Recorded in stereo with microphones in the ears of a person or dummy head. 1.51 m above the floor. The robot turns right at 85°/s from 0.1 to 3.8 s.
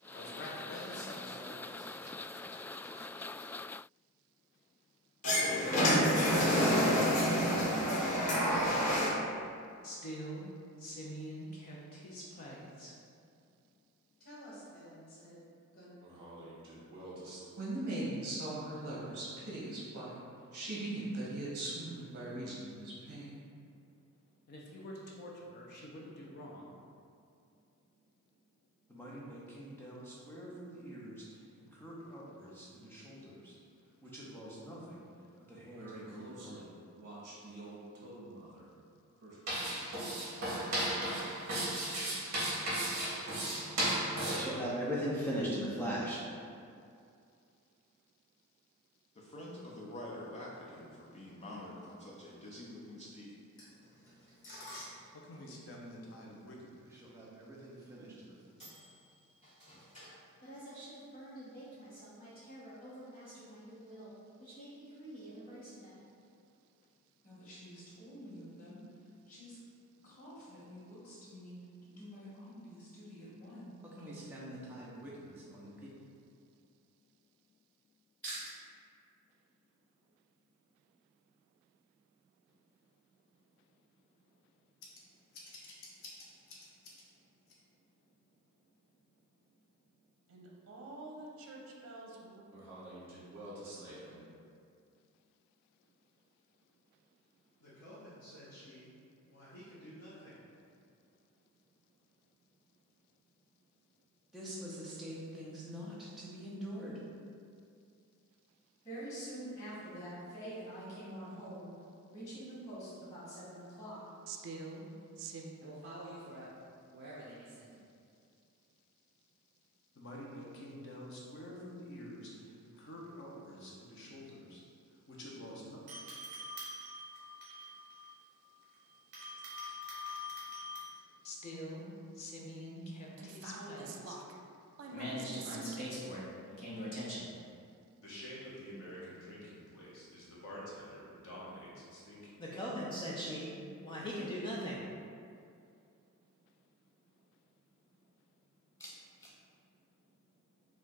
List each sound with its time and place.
0.1 s a man speaking: 80° left, 0.8 m; by 2.1 s 115° right, 0.8 m
5.2 s a sliding door: 45° left (ahead or behind), 1.0 m
9.8 s a woman speaking: 45° left (ahead or behind), 0.7 m
14.2 s a woman speaking: 50° left (ahead or behind), 1.9 m
16.0 s a man speaking: 25° right (ahead or behind), 1.1 m
17.6 s a woman speaking: 55° right (ahead or behind), 1.3 m
24.5 s a man speaking: 60° left (ahead or behind), 0.6 m
28.9 s a man speaking: 15° left (ahead or behind), 0.8 m
35.8 s a man speaking: 60° right (ahead or behind), 1.6 m
39.5 s writing: 45° right (ahead or behind), 1.8 m
44.3 s a man speaking: 10° left (ahead or behind), 0.6 m
49.1 s a man speaking: 35° left (ahead or behind), 0.6 m
53.6 s a dropped coin: 60° left (ahead or behind), 1.9 m
55.1 s a man speaking: 70° left (ahead or behind), 0.7 m
56.8 s a man speaking: 15° right (ahead or behind), 0.7 m
58.6 s a microwave: 35° left (ahead or behind), 1.3 m
60.4 s a woman speaking: 55° left (ahead or behind), 1.1 m
67.2 s a woman speaking: 45° left (ahead or behind), 2.0 m
73.8 s a man speaking: 10° right (ahead or behind), 0.8 m
78.2 s chewing: 10° left (ahead or behind), 1.5 m
84.8 s scissors: 75° left (ahead or behind), 0.9 m
90.3 s a woman speaking: 80° right, 0.7 m
92.5 s a man speaking: 10° right (ahead or behind), 1.7 m
97.6 s a man speaking: 80° left, 1.1 m
104.3 s a woman speaking: centre (ahead or behind), 0.8 m
108.8 s a woman speaking: 40° left (ahead or behind), 2.0 m
114.3 s a woman speaking: 65° right (ahead or behind), 0.5 m
115.6 s a man speaking: 60° right (ahead or behind), 0.6 m
120.0 s a man speaking: 65° left (ahead or behind), 0.8 m
125.9 s a doorbell: 50° right (ahead or behind), 0.9 m
131.2 s a woman speaking: 40° left (ahead or behind), 0.9 m
133.2 s a man speaking: 80° right, 0.7 m
134.9 s a man speaking: 50° left (ahead or behind), 0.9 m
138.0 s a man speaking: 75° left (ahead or behind), 1.2 m
142.4 s a man speaking: 25° left (ahead or behind), 0.6 m
148.8 s a camera shutter: 15° left (ahead or behind), 0.8 m